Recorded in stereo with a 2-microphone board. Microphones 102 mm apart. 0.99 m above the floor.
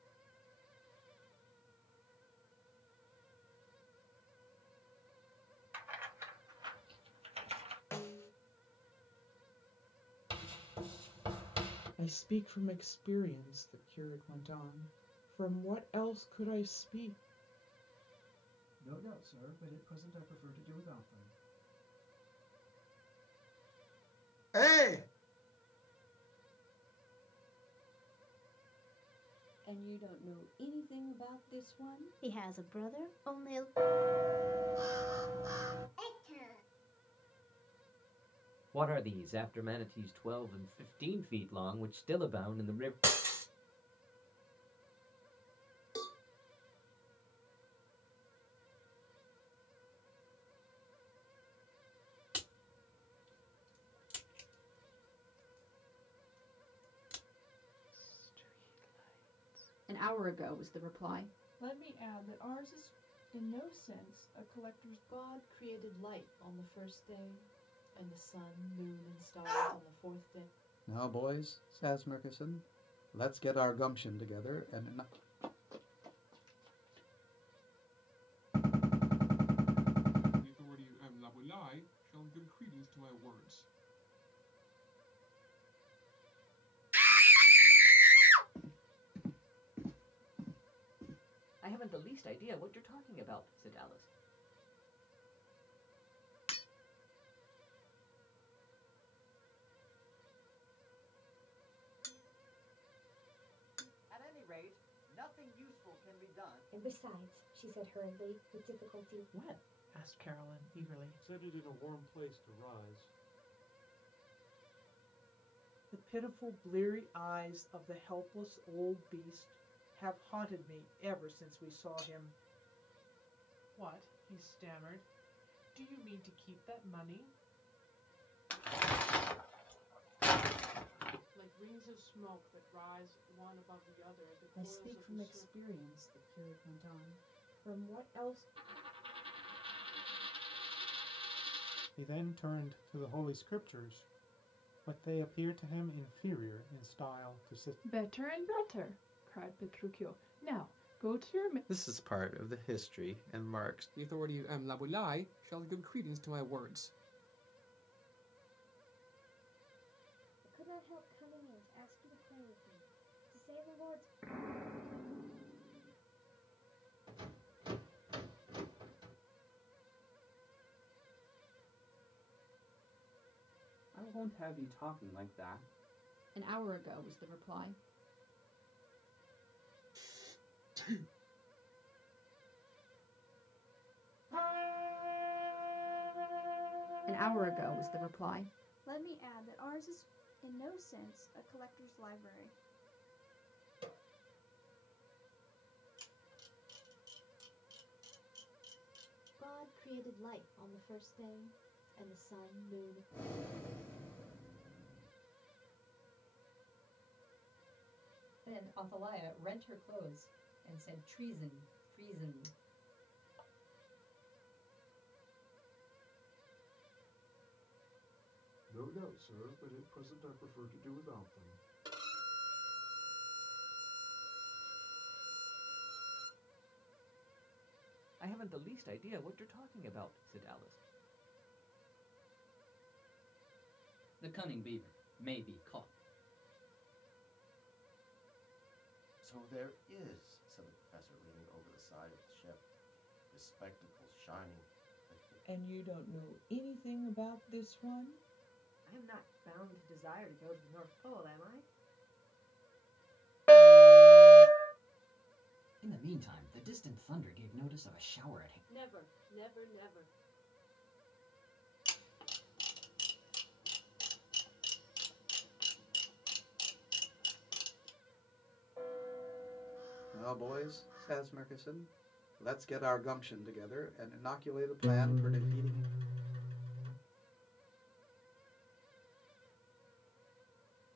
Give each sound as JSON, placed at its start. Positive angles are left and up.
{"t": 5.7, "sound": "keys jangling", "side_deg": -15, "distance_m": 1.2}
{"t": 7.9, "sound": "a snare drum", "side_deg": 25, "distance_m": 0.5}
{"t": 10.3, "sound": "writing", "side_deg": -60, "distance_m": 1.7}
{"t": 12.0, "sound": "a woman speaking", "side_deg": 80, "distance_m": 0.8}
{"t": 18.8, "sound": "a man speaking", "side_deg": -60, "distance_m": 2.0}
{"t": 24.5, "sound": "a shout", "side_deg": 30, "distance_m": 0.6}
{"t": 29.6, "sound": "a woman speaking", "side_deg": 55, "distance_m": 1.0}
{"t": 32.2, "sound": "a woman speaking", "side_deg": 10, "distance_m": 0.5}
{"t": 33.8, "sound": "a bell", "side_deg": -30, "distance_m": 0.8}
{"t": 36.0, "sound": "a child speaking", "side_deg": 5, "distance_m": 1.0}
{"t": 38.7, "sound": "a man speaking", "side_deg": -20, "distance_m": 0.6}
{"t": 43.0, "sound": "breaking glass", "side_deg": -20, "distance_m": 1.8}
{"t": 46.0, "sound": "a cowbell", "side_deg": 35, "distance_m": 0.8}
{"t": 52.3, "sound": "a crack", "side_deg": -15, "distance_m": 1.4}
{"t": 57.9, "sound": "whispering", "side_deg": 15, "distance_m": 0.5}
{"t": 59.9, "sound": "a woman speaking", "side_deg": -40, "distance_m": 1.3}
{"t": 61.6, "sound": "a woman speaking", "side_deg": 55, "distance_m": 1.0}
{"t": 65.1, "sound": "a woman speaking", "side_deg": 60, "distance_m": 1.2}
{"t": 69.5, "sound": "a shout", "side_deg": -5, "distance_m": 1.7}
{"t": 70.9, "sound": "a man speaking", "side_deg": 60, "distance_m": 0.6}
{"t": 75.1, "sound": "running footsteps", "side_deg": -15, "distance_m": 1.1}
{"t": 78.5, "sound": "a gunshot", "side_deg": -40, "distance_m": 1.6}
{"t": 80.4, "sound": "a man speaking", "side_deg": -5, "distance_m": 1.6}
{"t": 86.9, "sound": "a scream", "side_deg": -20, "distance_m": 0.5}
{"t": 88.5, "sound": "footsteps", "side_deg": 0, "distance_m": 1.3}
{"t": 91.6, "sound": "a man speaking", "side_deg": 20, "distance_m": 1.2}
{"t": 96.5, "sound": "breaking glass", "side_deg": 80, "distance_m": 0.7}
{"t": 102.0, "sound": "a bell", "side_deg": 25, "distance_m": 1.2}
{"t": 104.1, "sound": "a man speaking", "side_deg": -10, "distance_m": 1.8}
{"t": 106.7, "sound": "a woman speaking", "side_deg": -60, "distance_m": 1.1}
{"t": 109.3, "sound": "a woman speaking", "side_deg": -10, "distance_m": 1.0}
{"t": 111.2, "sound": "a man speaking", "side_deg": 55, "distance_m": 0.8}
{"t": 115.9, "sound": "a woman speaking", "side_deg": -15, "distance_m": 1.2}
{"t": 122.0, "sound": "a clink", "side_deg": 35, "distance_m": 0.8}
{"t": 123.8, "sound": "a woman speaking", "side_deg": -10, "distance_m": 1.7}
{"t": 128.5, "sound": "crumpling", "side_deg": 15, "distance_m": 0.8}
{"t": 131.3, "sound": "a woman speaking", "side_deg": -45, "distance_m": 1.5}
{"t": 134.6, "sound": "a woman speaking", "side_deg": -35, "distance_m": 1.5}
{"t": 138.6, "sound": "a dropped coin", "side_deg": -60, "distance_m": 0.7}
{"t": 142.0, "sound": "a man speaking", "side_deg": 55, "distance_m": 0.7}
{"t": 147.8, "sound": "a woman speaking", "side_deg": 10, "distance_m": 0.8}
{"t": 151.7, "sound": "a man speaking", "side_deg": -5, "distance_m": 0.6}
{"t": 154.0, "sound": "a man speaking", "side_deg": -35, "distance_m": 0.5}
{"t": 160.4, "sound": "a woman speaking", "side_deg": -75, "distance_m": 1.6}
{"t": 164.2, "sound": "an explosion", "side_deg": 0, "distance_m": 1.0}
{"t": 167.1, "sound": "a rattle", "side_deg": -50, "distance_m": 1.4}
{"t": 173.9, "sound": "a man speaking", "side_deg": 5, "distance_m": 1.1}
{"t": 176.3, "sound": "a woman speaking", "side_deg": -55, "distance_m": 0.7}
{"t": 179.9, "sound": "breathing", "side_deg": -35, "distance_m": 0.9}
{"t": 184.3, "sound": "a trumpet", "side_deg": -30, "distance_m": 0.9}
{"t": 187.1, "sound": "a woman speaking", "side_deg": 25, "distance_m": 0.5}
{"t": 188.9, "sound": "a woman speaking", "side_deg": 35, "distance_m": 0.7}
{"t": 193.8, "sound": "a snare drum", "side_deg": -60, "distance_m": 1.3}
{"t": 196.0, "sound": "a camera shutter", "side_deg": -40, "distance_m": 1.2}
{"t": 199.4, "sound": "a woman speaking", "side_deg": 25, "distance_m": 0.9}
{"t": 203.1, "sound": "breathing", "side_deg": 15, "distance_m": 1.0}
{"t": 208.5, "sound": "a woman speaking", "side_deg": -65, "distance_m": 1.8}
{"t": 212.4, "sound": "a clink", "side_deg": 70, "distance_m": 0.6}
{"t": 218.7, "sound": "a man speaking", "side_deg": -20, "distance_m": 1.5}
{"t": 221.8, "sound": "a violin", "side_deg": -40, "distance_m": 0.9}
{"t": 228.2, "sound": "a man speaking", "side_deg": -20, "distance_m": 0.6}
{"t": 234.2, "sound": "a man speaking", "side_deg": 10, "distance_m": 1.2}
{"t": 239.2, "sound": "a man speaking", "side_deg": -5, "distance_m": 1.5}
{"t": 245.4, "sound": "a woman speaking", "side_deg": 75, "distance_m": 1.0}
{"t": 248.9, "sound": "a woman speaking", "side_deg": -25, "distance_m": 1.2}
{"t": 253.5, "sound": "an alarm", "side_deg": 20, "distance_m": 0.9}
{"t": 255.8, "sound": "a man speaking", "side_deg": -60, "distance_m": 1.9}
{"t": 258.7, "sound": "a woman speaking", "side_deg": 55, "distance_m": 1.2}
{"t": 261.9, "sound": "a camera shutter", "side_deg": 45, "distance_m": 0.9}
{"t": 268.8, "sound": "a bell", "side_deg": -20, "distance_m": 0.8}
{"t": 270.1, "sound": "a man speaking", "side_deg": 0, "distance_m": 1.3}
{"t": 274.8, "sound": "a guitar", "side_deg": -65, "distance_m": 1.8}